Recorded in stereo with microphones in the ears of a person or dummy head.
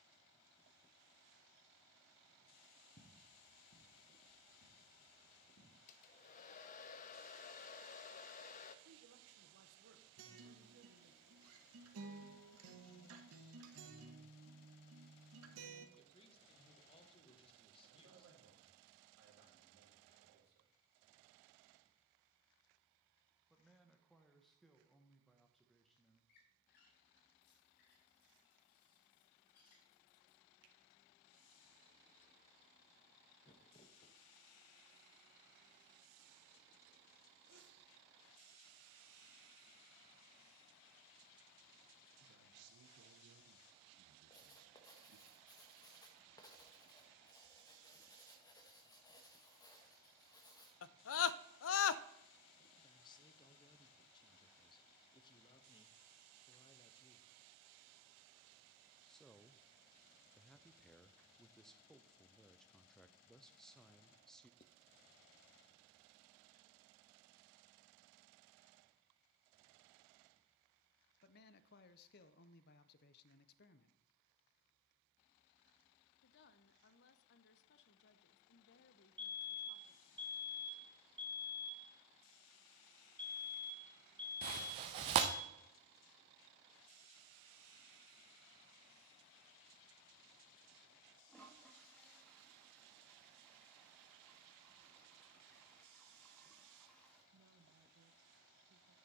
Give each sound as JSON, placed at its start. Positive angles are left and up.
{"t": 3.0, "sound": "footsteps", "side_deg": 50, "distance_m": 2.0}
{"t": 5.9, "sound": "a hair dryer", "side_deg": 45, "distance_m": 0.6}
{"t": 8.8, "sound": "a man speaking", "side_deg": -70, "distance_m": 1.3}
{"t": 10.2, "sound": "a guitar", "side_deg": -80, "distance_m": 1.3}
{"t": 16.0, "sound": "a man speaking", "side_deg": 30, "distance_m": 1.3}
{"t": 17.8, "sound": "a man speaking", "side_deg": -80, "distance_m": 3.0}
{"t": 23.5, "sound": "a man speaking", "side_deg": 5, "distance_m": 1.0}
{"t": 26.3, "sound": "a squeak", "side_deg": 45, "distance_m": 1.2}
{"t": 30.6, "sound": "a finger snap", "side_deg": -65, "distance_m": 2.0}
{"t": 33.5, "sound": "crumpling", "side_deg": 20, "distance_m": 0.6}
{"t": 37.5, "sound": "a sneeze", "side_deg": -65, "distance_m": 1.0}
{"t": 42.2, "sound": "a man speaking", "side_deg": -80, "distance_m": 0.8}
{"t": 44.3, "sound": "writing", "side_deg": 20, "distance_m": 1.2}
{"t": 50.8, "sound": "a scream", "side_deg": 80, "distance_m": 0.6}
{"t": 52.8, "sound": "a man speaking", "side_deg": 25, "distance_m": 0.7}
{"t": 59.1, "sound": "a man speaking", "side_deg": 0, "distance_m": 0.5}
{"t": 64.6, "sound": "writing", "side_deg": 40, "distance_m": 0.5}
{"t": 71.2, "sound": "a man speaking", "side_deg": 60, "distance_m": 0.6}
{"t": 76.2, "sound": "a woman speaking", "side_deg": 65, "distance_m": 0.7}
{"t": 79.2, "sound": "a fire alarm", "side_deg": 5, "distance_m": 1.4}
{"t": 84.4, "sound": "tearing paper", "side_deg": -25, "distance_m": 0.6}
{"t": 91.3, "sound": "a toilet flushing", "side_deg": 10, "distance_m": 1.4}
{"t": 97.3, "sound": "a woman speaking", "side_deg": -55, "distance_m": 0.7}